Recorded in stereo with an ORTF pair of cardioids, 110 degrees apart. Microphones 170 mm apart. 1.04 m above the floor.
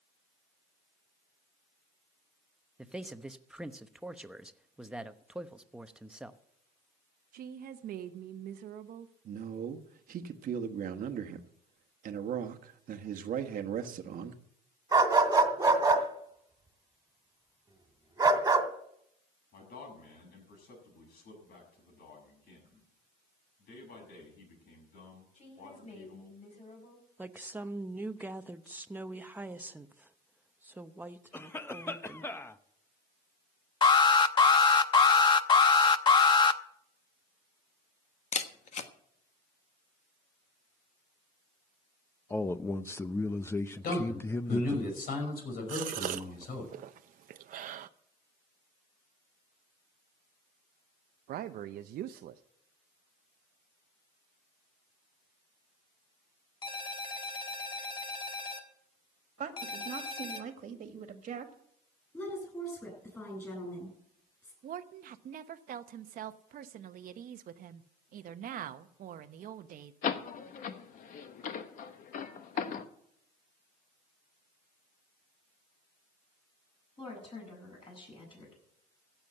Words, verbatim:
The face of this prince of torturers was that of Teufelsborst himself. She has made me miserable? No, he could feel the ground under him, and a rock that his right hand rested on. My dog man imperceptibly slipped back to the dog again. Day by day he became dumb. She has made me miserable. Like some new-gathered snowy hyacinth, so white and cold and... All at once, the realization Duncan, came to him that... He knew that silence was a virtue among his oath. Bribery is useless. But it does not seem likely that you would object. Let us horsewhip the fine gentleman. Wharton had never felt himself personally at ease with him, either now or in the old days. Laura turned to her as she entered.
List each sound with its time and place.
2.8 s a man speaking: 5° right, 1.0 m
7.3 s a woman speaking: 60° right, 1.0 m
9.2 s a man speaking: 55° right, 1.3 m
14.9 s a dog barking: 20° right, 2 m
19.5 s a man speaking: 65° left, 6.5 m
25.4 s a woman speaking: 45° left, 7 m
27.2 s a woman speaking: 10° right, 0.9 m
31.3 s a cough: 15° left, 0.8 m
33.8 s an alarm: 30° left, 0.8 m
38.3 s a camera shutter: 45° left, 1.4 m
42.3 s a man speaking: 15° left, 0.6 m
43.8 s a man speaking: 60° left, 5.5 m
45.7 s a gasp: 55° right, 0.7 m
51.3 s a man speaking: 60° right, 0.6 m
56.6 s a ringtone: 25° left, 2 m
59.4 s a woman speaking: 50° right, 1.8 m
62.1 s a woman speaking: 15° left, 8.5 m
64.6 s a woman speaking: 55° right, 1.0 m
70.0 s a door slam: 55° left, 1.2 m
77.0 s a woman speaking: 30° left, 7.5 m